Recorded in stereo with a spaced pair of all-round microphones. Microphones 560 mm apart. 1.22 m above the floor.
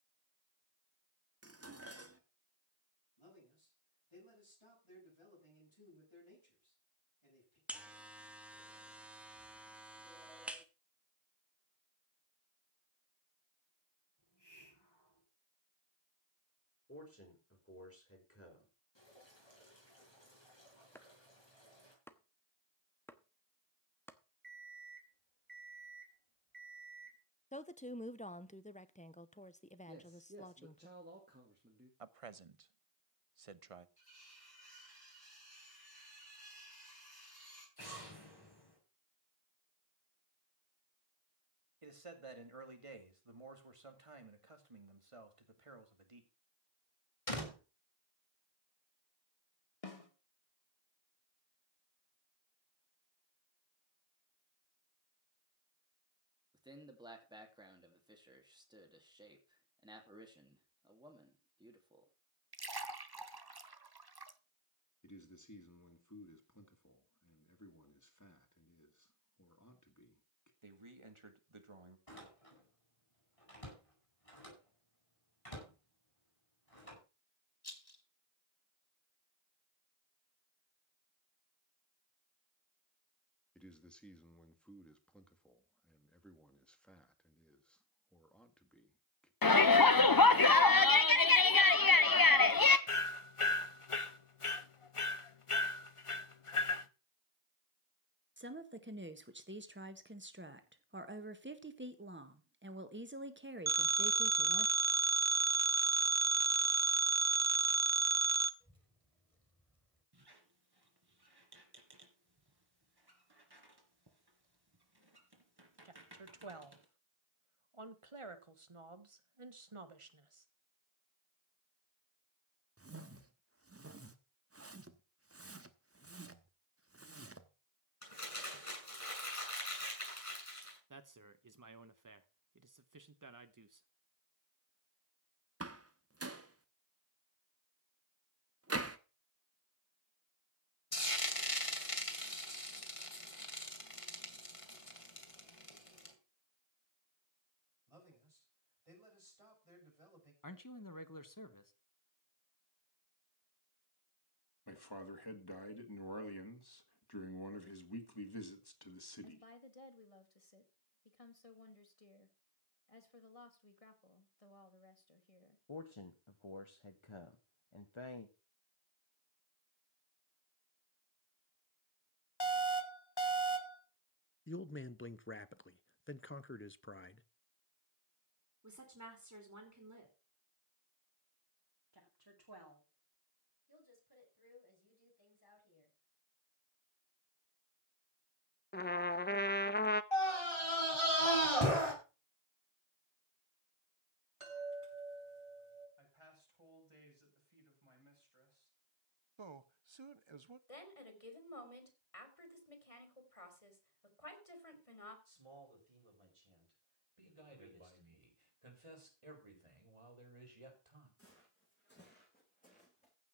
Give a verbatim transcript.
Loving us, they let us stop their developing in tune with their natures. And they've picked Fortune, of course, had come. So the two moved on through the rectangle towards the evangelist's yes, yes, lodging. But child, all congressmen do. A present, said Trot. It is said that in early days, the Moors were some time in accustoming themselves to the perils of the deep. Within the black background of the fissure stood a shape, an apparition, a woman, beautiful. It is the season when food is plentiful, and everyone is fat and is, or ought to be. They re-entered the drawing. It is the season when food is plentiful, and everyone is fat and is, or ought to be. Hustle, hustle! You got it, you got it, you got it, you got it, you got it. Yeah. Some of the canoes which these tribes construct are over fifty feet long and will easily carry from fifty to one. Chapter twelve. On Clerical Snobs and Snobbishness. That, sir, is my own affair. It is sufficient that I do so. Loving us, they let us stop their developing. Aren't you in the regular service? My father had died at New Orleans during one of his weekly visits to the city. As by the dead we love to sit, become so wonders dear. As for the lost we grapple, though all the rest are here. Fortune, of course, had come, and fame. The old man blinked rapidly, then conquered his pride. With such masters one can live. Chapter twelve. You'll just put it through as you do things out here. I passed whole days at the feet of my mistress. So soon as what? Then at a given moment, after this mechanical process, a quite different phenomena. Small the theme of my chant. Be guided by me. Confess everything while there is yet time.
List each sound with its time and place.
1.4 s dishes clattering: 25° right (ahead or behind), 1.5 m
3.2 s a man speaking: 60° left (ahead or behind), 8.5 m
7.7 s a buzzer: centre (ahead or behind), 1.3 m
14.2 s a hiss: 45° left (ahead or behind), 8 m
16.9 s a man speaking: 25° left (ahead or behind), 5.5 m
18.9 s dripping: 50° left (ahead or behind), 6.5 m
20.9 s chopping: 5° left (ahead or behind), 1.0 m
24.4 s an alarm clock: 65° right (ahead or behind), 3.5 m
27.5 s a woman speaking: 15° left (ahead or behind), 0.8 m
29.9 s a man speaking: 15° right (ahead or behind), 2.5 m
32.0 s a man speaking: 75° right (ahead or behind), 0.9 m
34.0 s cutlery clinking: 40° left (ahead or behind), 6 m
37.8 s an explosion: 40° left (ahead or behind), 6.5 m
41.8 s a man speaking: 65° right (ahead or behind), 2.5 m
47.3 s a door slam: 75° left (ahead or behind), 3.5 m
49.8 s a snare drum: 80° left, 2 m
56.5 s a man speaking: 10° right (ahead or behind), 3 m
62.5 s a splash: 40° right (ahead or behind), 1.2 m
65.0 s a man speaking: 30° left (ahead or behind), 1.7 m
70.6 s a man speaking: 60° right (ahead or behind), 2.5 m
72.1 s a door slam: 75° left (ahead or behind), 6.5 m
77.6 s a rattle: 45° left (ahead or behind), 2.0 m
83.5 s a man speaking: centre (ahead or behind), 2 m
89.4 s a shout: 40° left (ahead or behind), 0.6 m
92.9 s hammering: 65° left (ahead or behind), 0.9 m
98.4 s a woman speaking: 20° right (ahead or behind), 1.7 m
103.7 s a phone ringing: 30° right (ahead or behind), 0.7 m
108.6 s a child speaking: 5° left (ahead or behind), 4 m
110.1 s a squeak: 45° right (ahead or behind), 3 m
115.8 s a woman speaking: 60° right (ahead or behind), 1.6 m
122.8 s a whoosh: 25° right (ahead or behind), 1.0 m
128.0 s crumpling: 70° left (ahead or behind), 7.5 m
130.9 s a man speaking: 35° right (ahead or behind), 0.8 m
135.6 s a door slam: 25° right (ahead or behind), 1.0 m
140.9 s frying: 65° left (ahead or behind), 2.5 m
147.9 s a man speaking: 85° right, 6.5 m
150.4 s a man speaking: 35° left (ahead or behind), 1.2 m
154.7 s a man speaking: 45° left (ahead or behind), 1.6 m
159.2 s a woman speaking: 85° left, 2.5 m
165.7 s a man speaking: 55° left (ahead or behind), 1.1 m
172.4 s an alarm: 45° left (ahead or behind), 1.4 m
174.5 s a man speaking: 20° left (ahead or behind), 0.6 m
178.6 s a woman speaking: 30° right (ahead or behind), 3.5 m
181.9 s a woman speaking: 45° right (ahead or behind), 2.5 m
183.7 s a woman speaking: 40° left (ahead or behind), 6.5 m
188.7 s a trumpet: 20° left (ahead or behind), 0.6 m
190.1 s a scream: 55° left (ahead or behind), 7 m
194.4 s a chime: 65° right (ahead or behind), 5.5 m
196.0 s a man speaking: 60° right (ahead or behind), 6 m
199.4 s a man speaking: 55° right (ahead or behind), 1.0 m
200.7 s a woman speaking: 85° left, 4 m
205.2 s a man speaking: 60° right (ahead or behind), 5.5 m
207.2 s a man speaking: 65° right (ahead or behind), 4 m
211.2 s footsteps: 25° left (ahead or behind), 4.5 m; by 213.1 s 10° left (ahead or behind), 4.5 m